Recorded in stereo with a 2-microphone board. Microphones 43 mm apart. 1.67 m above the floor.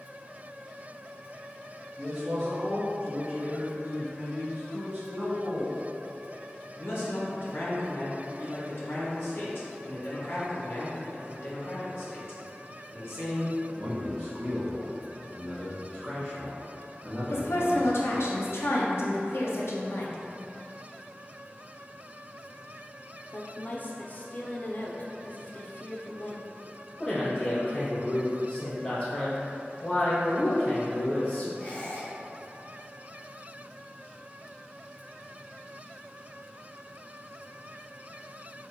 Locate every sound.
2.0 s a man speaking: centre (ahead or behind), 1.1 m; by 5.8 s 30° right (ahead or behind), 3.5 m
6.8 s a man speaking: 60° left (ahead or behind), 1.5 m
13.8 s a man speaking: 50° right (ahead or behind), 2.0 m
17.3 s a woman speaking: 75° left (ahead or behind), 0.8 m
23.3 s a woman speaking: 40° left (ahead or behind), 0.7 m
27.0 s a man speaking: 35° left (ahead or behind), 0.8 m
31.6 s a squeak: 40° left (ahead or behind), 1.5 m